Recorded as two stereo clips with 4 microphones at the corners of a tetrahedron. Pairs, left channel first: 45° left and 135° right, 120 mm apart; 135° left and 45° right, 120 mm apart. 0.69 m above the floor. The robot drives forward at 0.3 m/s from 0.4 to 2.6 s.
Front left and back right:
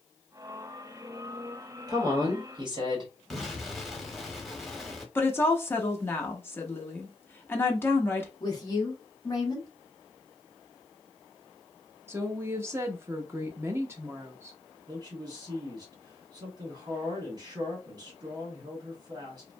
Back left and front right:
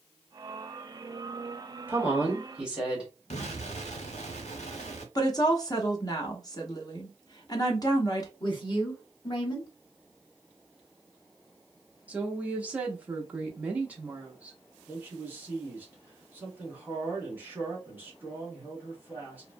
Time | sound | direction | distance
1.9 | a woman speaking | 105° right | 1.2 m
3.3 | an explosion | 135° left | 0.8 m
5.2 | a woman speaking | 105° left | 0.6 m
8.4 | a woman speaking | 95° left | 0.9 m
12.1 | a woman speaking | 100° right | 0.5 m
14.9 | a man speaking | 110° right | 1.4 m